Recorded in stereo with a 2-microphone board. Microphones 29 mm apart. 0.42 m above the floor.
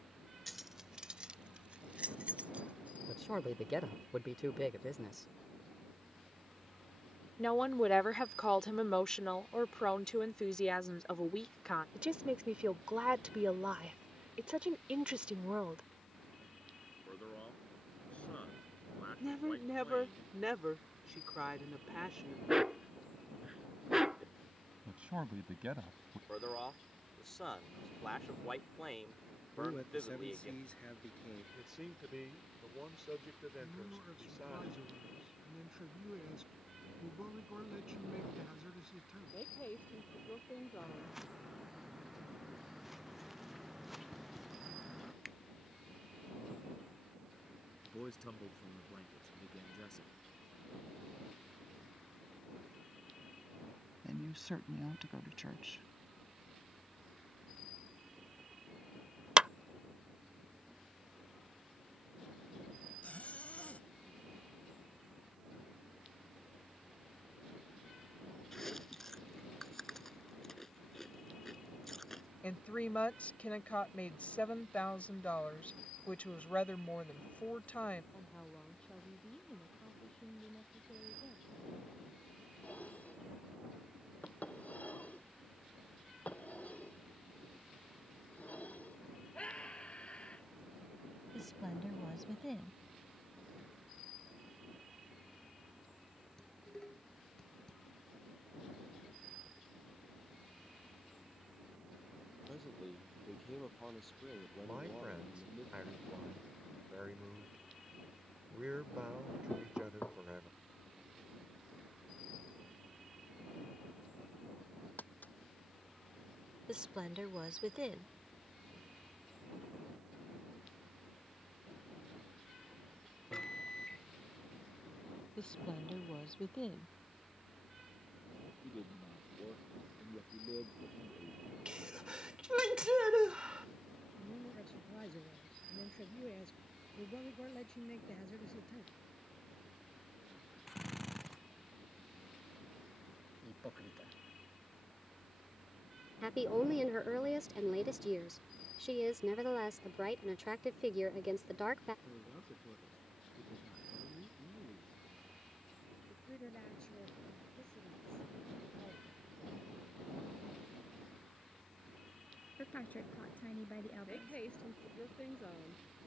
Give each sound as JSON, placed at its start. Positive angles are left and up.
{"t": 0.5, "sound": "keys jangling", "side_deg": 5}
{"t": 3.1, "sound": "a man speaking", "side_deg": 0}
{"t": 7.4, "sound": "a woman speaking", "side_deg": 25}
{"t": 11.9, "sound": "a woman speaking", "side_deg": -40}
{"t": 17.1, "sound": "a man speaking", "side_deg": 50}
{"t": 19.2, "sound": "a woman speaking", "side_deg": -15}
{"t": 22.5, "sound": "a dog barking", "side_deg": -20}
{"t": 24.9, "sound": "a man speaking", "side_deg": -45}
{"t": 26.3, "sound": "a man speaking", "side_deg": 15}
{"t": 29.6, "sound": "a man speaking", "side_deg": 40}
{"t": 31.5, "sound": "a man speaking", "side_deg": -15}
{"t": 33.6, "sound": "a man speaking", "side_deg": -25}
{"t": 39.3, "sound": "a woman speaking", "side_deg": 80}
{"t": 40.8, "sound": "footsteps", "side_deg": -10}
{"t": 45.2, "sound": "a finger snap", "side_deg": 5}
{"t": 47.9, "sound": "a man speaking", "side_deg": 15}
{"t": 54.0, "sound": "a woman speaking", "side_deg": -5}
{"t": 59.4, "sound": "a clap", "side_deg": -35}
{"t": 63.0, "sound": "a zipper", "side_deg": 60}
{"t": 68.5, "sound": "chewing", "side_deg": 10}
{"t": 72.4, "sound": "a woman speaking", "side_deg": 60}
{"t": 78.1, "sound": "a woman speaking", "side_deg": 35}
{"t": 82.6, "sound": "dishes clattering", "side_deg": 70}
{"t": 89.3, "sound": "a scream", "side_deg": 45}
{"t": 91.3, "sound": "a woman speaking", "side_deg": 5}
{"t": 96.4, "sound": "dishes clattering", "side_deg": 25}
{"t": 102.5, "sound": "a man speaking", "side_deg": 0}
{"t": 104.7, "sound": "a man speaking", "side_deg": -40}
{"t": 109.5, "sound": "knocking", "side_deg": 75}
{"t": 115.0, "sound": "crumpling", "side_deg": 85}
{"t": 116.7, "sound": "a woman speaking", "side_deg": -30}
{"t": 123.3, "sound": "a microwave", "side_deg": 30}
{"t": 125.4, "sound": "a woman speaking", "side_deg": 35}
{"t": 128.6, "sound": "a man speaking", "side_deg": 40}
{"t": 131.7, "sound": "a sneeze", "side_deg": -35}
{"t": 134.2, "sound": "a man speaking", "side_deg": 25}
{"t": 140.7, "sound": "a drill", "side_deg": 0}
{"t": 143.4, "sound": "a man speaking", "side_deg": 5}
{"t": 146.2, "sound": "a woman speaking", "side_deg": -5}
{"t": 152.1, "sound": "a man speaking", "side_deg": 40}
{"t": 156.1, "sound": "a woman speaking", "side_deg": 30}
{"t": 162.6, "sound": "a woman speaking", "side_deg": 75}
{"t": 164.1, "sound": "a woman speaking", "side_deg": 40}